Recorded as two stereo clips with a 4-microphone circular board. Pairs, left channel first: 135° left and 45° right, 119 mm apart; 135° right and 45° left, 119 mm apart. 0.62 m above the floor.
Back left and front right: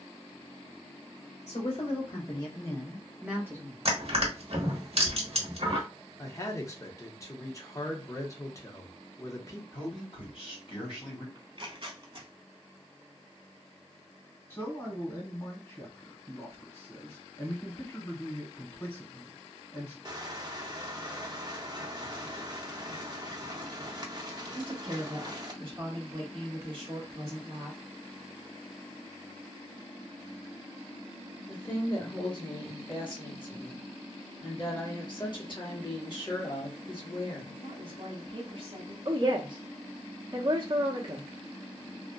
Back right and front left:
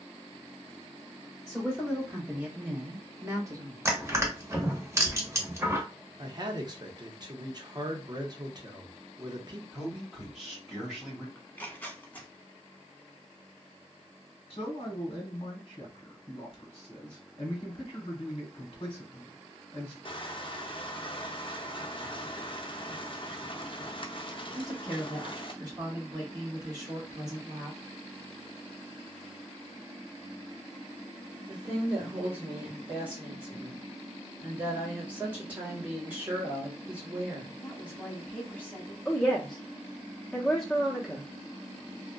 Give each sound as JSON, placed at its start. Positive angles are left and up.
{"t": 1.5, "sound": "a woman speaking", "azimuth_deg": 135, "distance_m": 1.4}
{"t": 3.9, "sound": "crushing", "azimuth_deg": -20, "distance_m": 0.9}
{"t": 6.2, "sound": "a man speaking", "azimuth_deg": 85, "distance_m": 0.8}
{"t": 9.7, "sound": "a man speaking", "azimuth_deg": 130, "distance_m": 1.7}
{"t": 11.3, "sound": "tearing paper", "azimuth_deg": -65, "distance_m": 0.7}
{"t": 14.5, "sound": "a man speaking", "azimuth_deg": -165, "distance_m": 1.6}
{"t": 20.1, "sound": "crushing", "azimuth_deg": -95, "distance_m": 0.5}
{"t": 24.5, "sound": "a woman speaking", "azimuth_deg": 0, "distance_m": 1.1}
{"t": 31.5, "sound": "a woman speaking", "azimuth_deg": 115, "distance_m": 1.6}
{"t": 37.6, "sound": "a woman speaking", "azimuth_deg": -65, "distance_m": 0.9}
{"t": 39.0, "sound": "a woman speaking", "azimuth_deg": -50, "distance_m": 0.7}